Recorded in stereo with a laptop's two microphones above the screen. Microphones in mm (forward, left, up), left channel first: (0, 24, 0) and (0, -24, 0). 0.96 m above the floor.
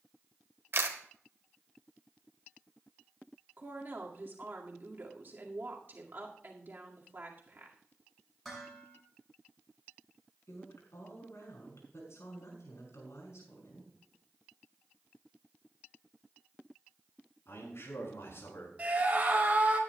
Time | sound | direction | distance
0.7 | a camera shutter | 55° right (ahead or behind) | 1.2 m
3.6 | a woman speaking | 45° right (ahead or behind) | 2.0 m
8.4 | dishes clattering | 10° left (ahead or behind) | 5.5 m
10.5 | a woman speaking | 75° left (ahead or behind) | 6 m
17.5 | a man speaking | 60° left (ahead or behind) | 4.5 m
18.8 | a scream | 30° right (ahead or behind) | 4.5 m